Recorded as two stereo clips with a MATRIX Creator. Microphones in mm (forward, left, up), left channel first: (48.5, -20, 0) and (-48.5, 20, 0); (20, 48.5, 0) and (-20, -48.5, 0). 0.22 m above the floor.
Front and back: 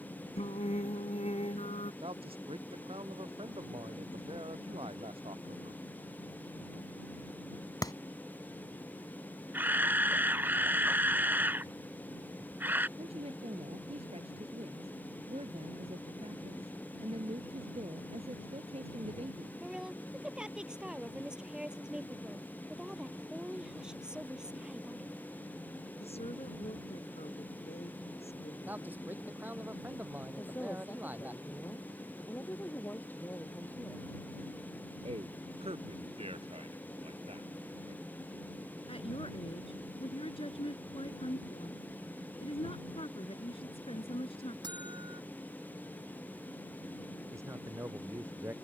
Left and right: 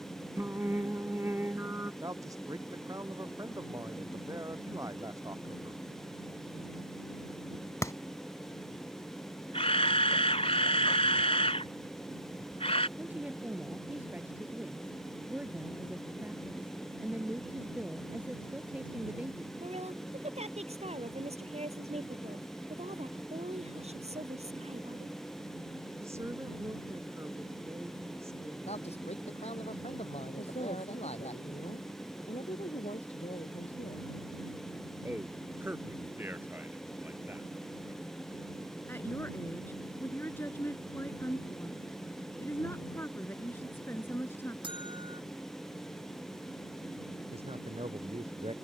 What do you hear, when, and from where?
0.4 s singing: 45° right
2.0 s a man speaking: 170° right
7.8 s a clap: 15° left
9.5 s a camera shutter: 85° left
13.0 s a woman speaking: 170° left
19.6 s a woman speaking: 120° right
26.0 s a woman speaking: 45° right
28.7 s a man speaking: 85° left
30.4 s a woman speaking: 50° left
35.0 s a man speaking: 175° left
38.9 s a woman speaking: straight ahead
44.6 s a buzzer: 155° right
47.3 s a man speaking: 140° right